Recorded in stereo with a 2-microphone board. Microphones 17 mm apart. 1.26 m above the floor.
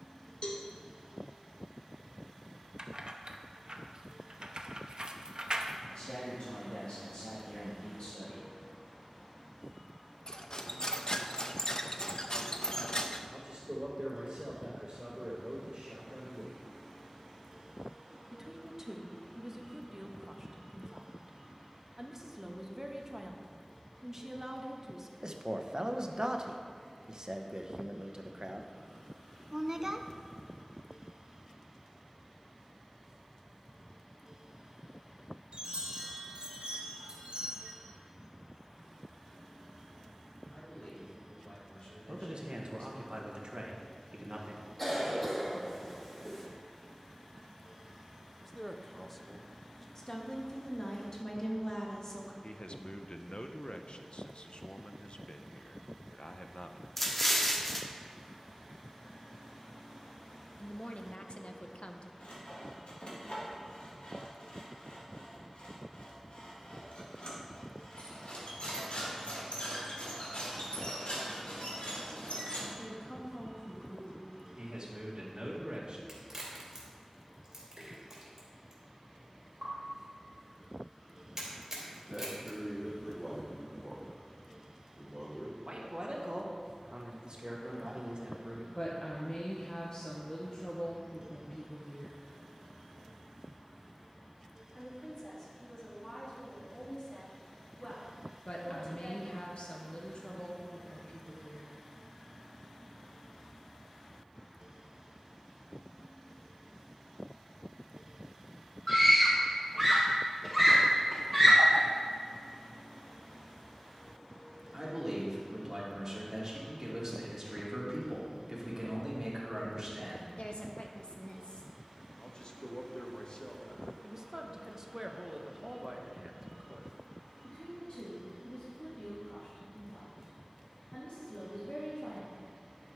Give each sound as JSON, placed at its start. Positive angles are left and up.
{"t": 0.4, "sound": "a cowbell", "side_deg": 75, "distance_m": 1.1}
{"t": 2.8, "sound": "keys jangling", "side_deg": -55, "distance_m": 0.7}
{"t": 5.9, "sound": "a man speaking", "side_deg": 90, "distance_m": 1.7}
{"t": 10.3, "sound": "cutlery clinking", "side_deg": 35, "distance_m": 0.6}
{"t": 13.3, "sound": "a man speaking", "side_deg": -60, "distance_m": 3.0}
{"t": 18.3, "sound": "a woman speaking", "side_deg": -15, "distance_m": 1.1}
{"t": 25.2, "sound": "a man speaking", "side_deg": -45, "distance_m": 0.8}
{"t": 29.5, "sound": "a woman speaking", "side_deg": -30, "distance_m": 0.6}
{"t": 35.5, "sound": "a chime", "side_deg": -80, "distance_m": 2.0}
{"t": 40.5, "sound": "a man speaking", "side_deg": 75, "distance_m": 4.0}
{"t": 42.1, "sound": "a man speaking", "side_deg": -50, "distance_m": 1.4}
{"t": 44.8, "sound": "a cough", "side_deg": 20, "distance_m": 2.0}
{"t": 48.4, "sound": "a man speaking", "side_deg": 15, "distance_m": 0.7}
{"t": 50.0, "sound": "a woman speaking", "side_deg": 25, "distance_m": 1.6}
{"t": 52.4, "sound": "a man speaking", "side_deg": 60, "distance_m": 0.6}
{"t": 57.0, "sound": "an explosion", "side_deg": 5, "distance_m": 0.8}
{"t": 60.6, "sound": "a woman speaking", "side_deg": 85, "distance_m": 0.7}
{"t": 62.2, "sound": "sawing", "side_deg": 80, "distance_m": 1.9}
{"t": 68.0, "sound": "cutlery clinking", "side_deg": 75, "distance_m": 2.0}
{"t": 72.8, "sound": "a woman speaking", "side_deg": 70, "distance_m": 2.0}
{"t": 74.6, "sound": "a man speaking", "side_deg": -45, "distance_m": 2.5}
{"t": 76.1, "sound": "a crack", "side_deg": -15, "distance_m": 3.0}
{"t": 81.9, "sound": "a man speaking", "side_deg": 10, "distance_m": 2.5}
{"t": 85.7, "sound": "a man speaking", "side_deg": -45, "distance_m": 1.8}
{"t": 88.8, "sound": "a woman speaking", "side_deg": 50, "distance_m": 1.1}
{"t": 94.7, "sound": "a woman speaking", "side_deg": 40, "distance_m": 2.5}
{"t": 98.5, "sound": "a woman speaking", "side_deg": 75, "distance_m": 1.4}
{"t": 108.9, "sound": "a scream", "side_deg": 5, "distance_m": 0.9}
{"t": 114.7, "sound": "a man speaking", "side_deg": -15, "distance_m": 2.5}
{"t": 120.4, "sound": "a woman speaking", "side_deg": 75, "distance_m": 1.2}
{"t": 122.2, "sound": "a man speaking", "side_deg": 60, "distance_m": 1.2}
{"t": 124.0, "sound": "a woman speaking", "side_deg": -20, "distance_m": 0.8}
{"t": 127.4, "sound": "a woman speaking", "side_deg": 65, "distance_m": 2.5}